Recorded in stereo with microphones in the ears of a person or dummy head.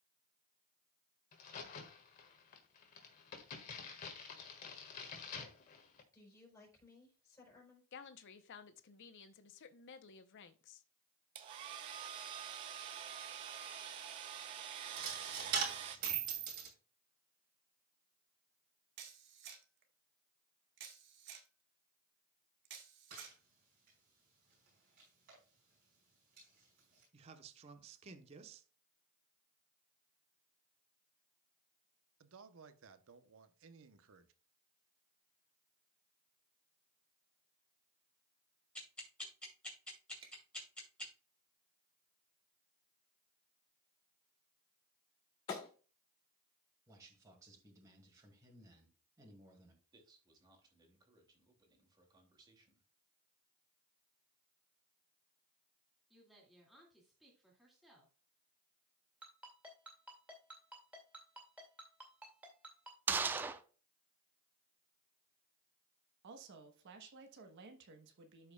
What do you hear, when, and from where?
1.3 s a crack: 40° left (ahead or behind), 1.5 m
6.1 s a woman speaking: 20° left (ahead or behind), 5 m
7.9 s a woman speaking: 60° left (ahead or behind), 0.9 m
11.3 s a hair dryer: 30° right (ahead or behind), 0.6 m
15.0 s a dropped coin: 50° right (ahead or behind), 2.5 m
19.0 s a camera shutter: 60° right (ahead or behind), 1.5 m
23.1 s a camera shutter: 55° right (ahead or behind), 5.5 m
27.1 s a man speaking: 35° right (ahead or behind), 1.0 m
32.2 s a man speaking: 70° right (ahead or behind), 1.0 m
38.8 s ticking: 5° left (ahead or behind), 2.5 m
40.2 s a finger snap: 25° right (ahead or behind), 2 m
45.5 s a thud: 15° left (ahead or behind), 0.6 m
46.9 s a man speaking: 15° right (ahead or behind), 2 m
49.9 s a man speaking: 20° right (ahead or behind), 2.5 m
56.1 s a woman speaking: centre (ahead or behind), 2.5 m
59.2 s a ringtone: 10° right (ahead or behind), 2.5 m
63.1 s a gunshot: 10° right (ahead or behind), 0.5 m
66.2 s a woman speaking: 65° right (ahead or behind), 1.2 m